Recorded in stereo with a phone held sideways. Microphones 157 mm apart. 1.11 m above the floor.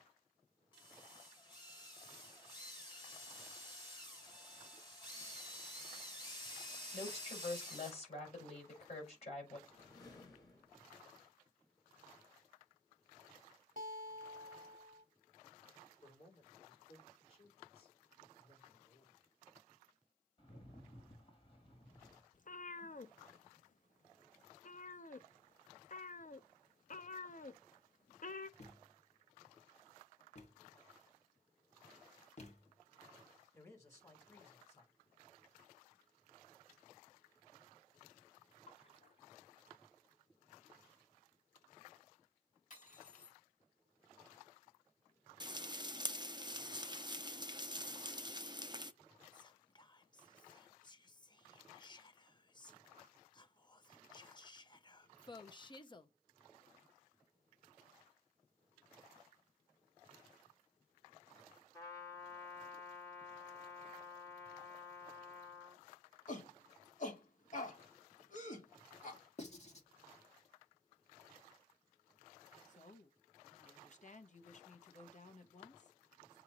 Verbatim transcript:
Notes traversed less rapidly the curved driveway. There is a slight breeze outside. Faux shizzle. So, I understand you wish me to go down at once?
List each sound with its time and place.
0.7 s a drill: 30° left (ahead or behind), 2 m
6.9 s a woman speaking: 45° left (ahead or behind), 5.5 m
9.7 s a whoosh: 25° left (ahead or behind), 3 m
13.8 s a guitar: 55° right (ahead or behind), 1.4 m
16.0 s a man speaking: 40° left (ahead or behind), 4.5 m
20.4 s a rattle: 35° left (ahead or behind), 3 m
22.3 s a cat meowing: 55° left (ahead or behind), 0.5 m
28.6 s a thud: 50° left (ahead or behind), 2.5 m
33.5 s a man speaking: 20° left (ahead or behind), 3.5 m
38.7 s a splash: 40° left (ahead or behind), 3 m
42.7 s cutlery clinking: 55° left (ahead or behind), 3.5 m
45.4 s frying: 30° right (ahead or behind), 0.6 m
49.3 s whispering: 30° left (ahead or behind), 0.7 m
55.2 s a woman speaking: 30° left (ahead or behind), 0.8 m
61.7 s a trumpet: 20° left (ahead or behind), 2.5 m
66.3 s a shout: 55° left (ahead or behind), 2 m
69.4 s writing: 45° left (ahead or behind), 2 m
72.7 s a woman speaking: 50° left (ahead or behind), 1.1 m